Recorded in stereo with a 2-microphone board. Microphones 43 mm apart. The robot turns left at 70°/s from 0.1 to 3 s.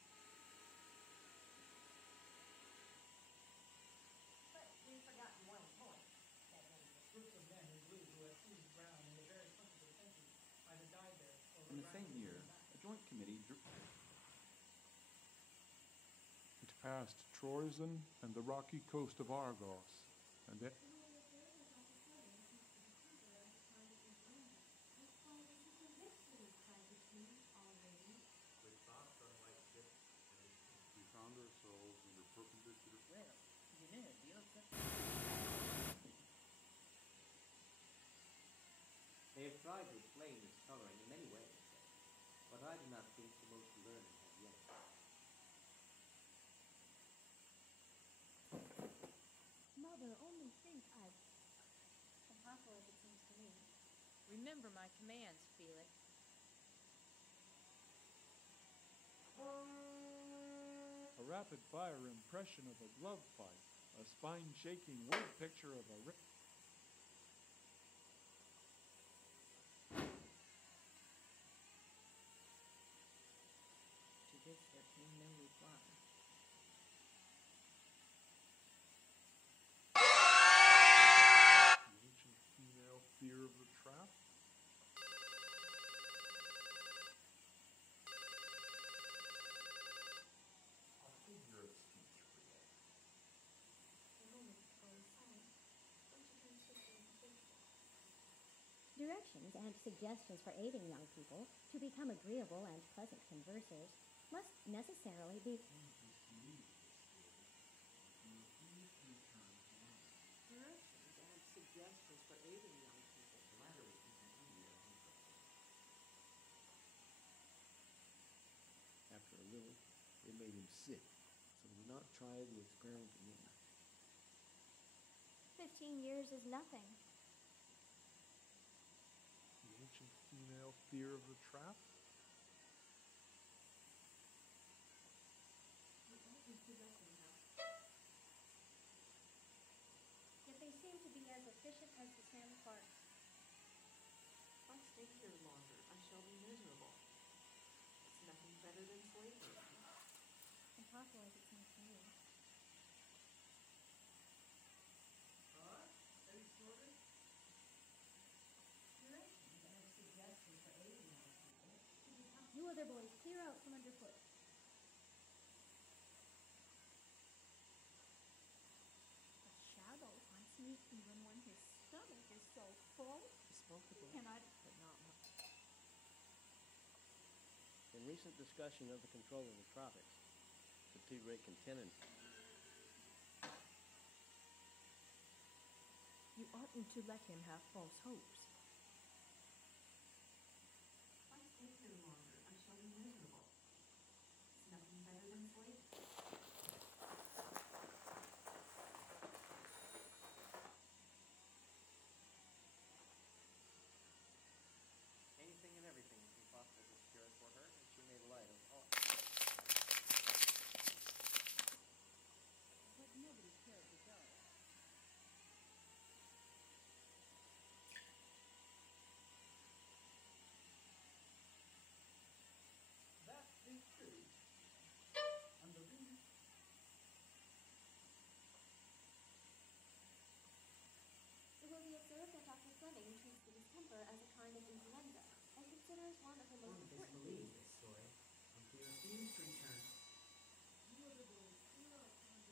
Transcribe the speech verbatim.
But we've forgotten one point. That groups of men in blue who had seized ground in the very front of the country either died there or in the same year, a joint committee drew... It passed Troezen and the rocky coast of Argos, and then... We found ourselves under perpendicular... Well, you know, the other... They have tried to explain this coloring in many ways, but I do not think the most learned have yet. Mother, only think I've... Impossible as it seems to me. Remember my commands, Felix. A rapid-fire impression of a glove fight, a spine-shaking word picture of a... Ri to this there came no reply. The ancient female fear of the trap? A figure of speech for you. A moment for a sign. Don't you come shifting to Directions and suggestions for aiding young people to become agreeable and pleasant conversers must necessarily be... Directions and suggestions for aiding young people. The latter is completely uninteresting. After a little, it made him sick, so do not try the experiment again. Fifteen years is nothing. The ancient female fear of the trap? Yet they seem to be as efficient as the Sam Clarks. If I stay here longer, I shall be miserable. It's nothing better than slavery. Impossible as it seems to me. Huh? Any sorted? Directions and suggestions for aiding young people to become... You other boys, clear out from underfoot. Shadow haunts me even when his stomach is so full. He spoke about it, but not much. In recent discussion of the control of the tropics, the two great contenders. You oughtn't to let him have false hopes. If I stay here longer, I shall be miserable. It's nothing better than slavery. Anything and everything would be possible to secure for her, and she made light of all. But nobody cared to go. That is true. And the reason. It will be observed that Doctor Fleming treats the distemper as a kind of influenza, and considers one of the most important. I disbelieve this story. Until it seems to return.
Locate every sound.
4.5 s a woman speaking: 70° left (ahead or behind), 4.5 m
7.1 s a man speaking: 5° right (ahead or behind), 3.5 m
11.7 s a man speaking: 40° right (ahead or behind), 1.3 m
13.7 s an explosion: 75° left (ahead or behind), 4.5 m
16.6 s a man speaking: 20° right (ahead or behind), 0.6 m
20.8 s a woman speaking: 80° right, 9.5 m
25.2 s a woman speaking: 70° right (ahead or behind), 5 m
28.6 s a man speaking: 80° left, 6.5 m
30.9 s a man speaking: 10° left (ahead or behind), 1.6 m
33.1 s a man speaking: 45° left (ahead or behind), 1.6 m
34.7 s ticking: 45° left (ahead or behind), 0.8 m
36.0 s a thud: 55° right (ahead or behind), 1.2 m
39.4 s a man speaking: 20° right (ahead or behind), 1.6 m
44.7 s a gunshot: 10° left (ahead or behind), 6 m
48.5 s crumpling: 50° right (ahead or behind), 0.7 m
49.8 s a woman speaking: 15° left (ahead or behind), 0.7 m
52.3 s a woman speaking: 15° right (ahead or behind), 2 m
54.3 s a woman speaking: 5° left (ahead or behind), 0.6 m
59.4 s a trumpet: 30° left (ahead or behind), 7 m
61.2 s a man speaking: 30° right (ahead or behind), 0.7 m
65.1 s a clap: 15° left (ahead or behind), 0.8 m
69.9 s a whoosh: 35° left (ahead or behind), 1.5 m
74.3 s a woman speaking: centre (ahead or behind), 1.2 m
80.0 s a scream: 5° left (ahead or behind), 0.5 m
81.9 s a man speaking: 25° right (ahead or behind), 0.9 m
85.0 s a ringtone: 25° right (ahead or behind), 0.5 m
91.0 s a man speaking: 80° right, 4 m
94.2 s a woman speaking: 10° left (ahead or behind), 3 m
96.6 s a bell: 60° right (ahead or behind), 8 m
99.0 s a woman speaking: 40° left (ahead or behind), 0.6 m
105.7 s a man speaking: 75° right (ahead or behind), 7 m
110.5 s a woman speaking: 70° right (ahead or behind), 1.7 m
113.5 s a man speaking: 70° right (ahead or behind), 5 m
119.1 s a man speaking: 5° right (ahead or behind), 1.1 m
125.6 s a woman speaking: 40° left (ahead or behind), 1.1 m
129.6 s a man speaking: 20° left (ahead or behind), 0.5 m
136.1 s a woman speaking: 85° right, 8 m
137.6 s a violin: 50° right (ahead or behind), 0.9 m
140.5 s a woman speaking: 25° left (ahead or behind), 2.0 m
144.7 s a woman speaking: 15° right (ahead or behind), 2.5 m
149.4 s a zipper: 85° right, 10 m
150.8 s a woman speaking: 45° right (ahead or behind), 1.0 m
155.5 s a woman speaking: 75° right (ahead or behind), 9 m
159.0 s a woman speaking: 65° left (ahead or behind), 4.5 m
162.5 s a woman speaking: 45° left (ahead or behind), 1.4 m
169.4 s a woman speaking: 55° left (ahead or behind), 1.6 m
173.5 s a woman speaking: 15° right (ahead or behind), 1.0 m
175.2 s a bell: 70° right (ahead or behind), 1.3 m
177.9 s a man speaking: 15° right (ahead or behind), 0.6 m
182.0 s a clunk: 45° left (ahead or behind), 6 m
186.4 s a woman speaking: 40° left (ahead or behind), 1.1 m
191.3 s a woman speaking: 10° left (ahead or behind), 6.5 m
195.9 s running footsteps: centre (ahead or behind), 1.0 m; by 200.7 s 80° right, 4.5 m
199.7 s a phone ringing: 60° right (ahead or behind), 9 m
205.4 s a man speaking: 10° left (ahead or behind), 1.7 m
208.9 s crumpling: 30° left (ahead or behind), 0.6 m
212.8 s a woman speaking: 30° right (ahead or behind), 1.1 m
217.9 s dripping: 70° left (ahead or behind), 5.5 m
223.2 s a man speaking: 35° left (ahead or behind), 4 m
225.1 s a violin: 30° left (ahead or behind), 1.5 m
231.6 s a woman speaking: centre (ahead or behind), 2.5 m
236.7 s a man speaking: 75° right (ahead or behind), 3.5 m
238.8 s a phone ringing: 30° left (ahead or behind), 5.5 m
240.8 s a woman speaking: 85° right, 8 m